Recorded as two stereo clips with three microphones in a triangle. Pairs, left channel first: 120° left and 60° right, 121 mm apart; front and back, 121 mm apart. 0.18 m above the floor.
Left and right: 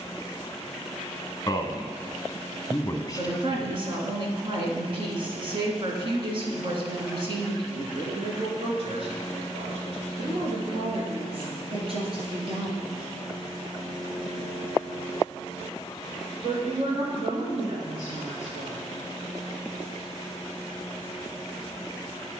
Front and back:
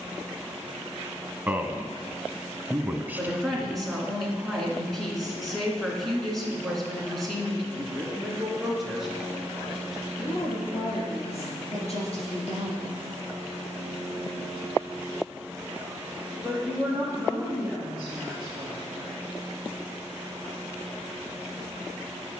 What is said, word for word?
Um, but a friend saw only quiet and peace, save for a few distant horsemen who seemed to be driven into a protest. Not only violence, but just as we died. But you were not wrong in that.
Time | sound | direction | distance
1.5 | a man speaking | 120° left | 1.0 m
3.2 | a woman speaking | 90° right | 1.9 m
7.7 | a man speaking | 90° right | 3 m
10.2 | a woman speaking | 25° right | 3 m
16.4 | a woman speaking | 90° right | 3.5 m